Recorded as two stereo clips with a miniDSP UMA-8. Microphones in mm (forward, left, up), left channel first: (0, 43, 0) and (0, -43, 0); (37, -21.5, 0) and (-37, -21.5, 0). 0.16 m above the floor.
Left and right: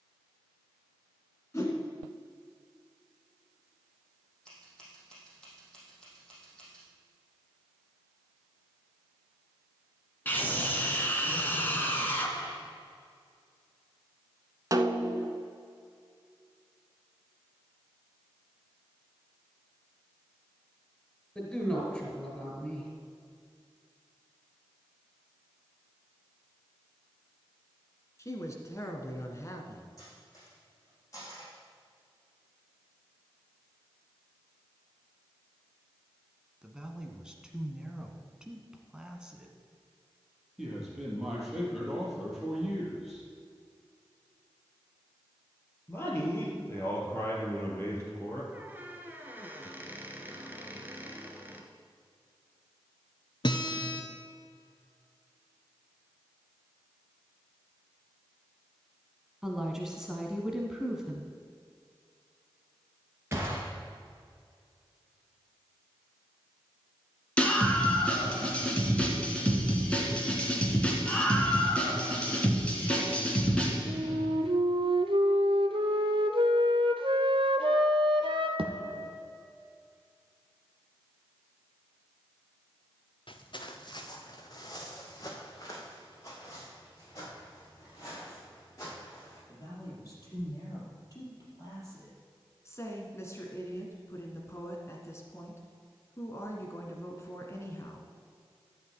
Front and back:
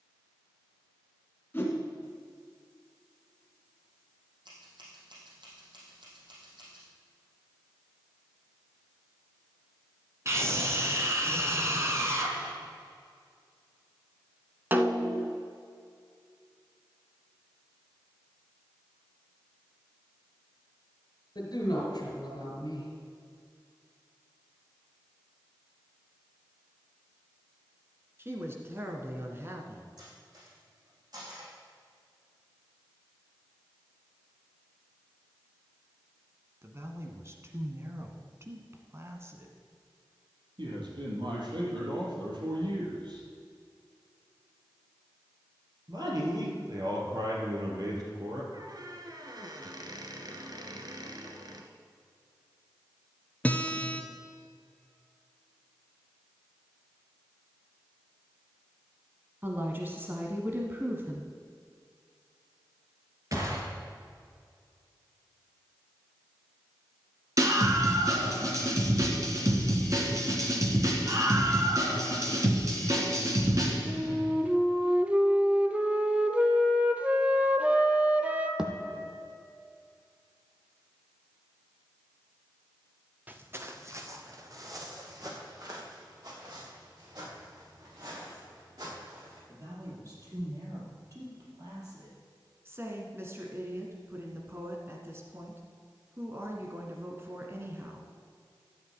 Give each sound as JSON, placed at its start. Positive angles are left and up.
{"t": 1.5, "sound": "a whoosh", "azimuth_deg": 50, "distance_m": 2.0}
{"t": 4.5, "sound": "scissors", "azimuth_deg": 170, "distance_m": 4.0}
{"t": 10.2, "sound": "a scream", "azimuth_deg": 150, "distance_m": 2.0}
{"t": 14.7, "sound": "a snare drum", "azimuth_deg": -125, "distance_m": 0.9}
{"t": 21.4, "sound": "a man speaking", "azimuth_deg": 10, "distance_m": 3.5}
{"t": 28.2, "sound": "a man speaking", "azimuth_deg": 135, "distance_m": 1.6}
{"t": 30.0, "sound": "cutlery clinking", "azimuth_deg": 145, "distance_m": 5.0}
{"t": 36.6, "sound": "a man speaking", "azimuth_deg": -165, "distance_m": 1.2}
{"t": 40.6, "sound": "a man speaking", "azimuth_deg": -175, "distance_m": 4.0}
{"t": 45.9, "sound": "a man speaking", "azimuth_deg": 155, "distance_m": 3.0}
{"t": 48.5, "sound": "a squeak", "azimuth_deg": -155, "distance_m": 1.2}
{"t": 53.4, "sound": "a guitar", "azimuth_deg": 70, "distance_m": 1.1}
{"t": 59.4, "sound": "a woman speaking", "azimuth_deg": -170, "distance_m": 1.1}
{"t": 63.3, "sound": "a gunshot", "azimuth_deg": -145, "distance_m": 2.5}
{"t": 67.4, "sound": "a scream", "azimuth_deg": 165, "distance_m": 2.5}
{"t": 73.9, "sound": "a flute", "azimuth_deg": -105, "distance_m": 0.7}
{"t": 78.6, "sound": "a thud", "azimuth_deg": -95, "distance_m": 0.9}
{"t": 83.3, "sound": "footsteps", "azimuth_deg": 115, "distance_m": 1.0}
{"t": 89.5, "sound": "a man speaking", "azimuth_deg": 140, "distance_m": 4.5}
{"t": 92.7, "sound": "a woman speaking", "azimuth_deg": 135, "distance_m": 1.5}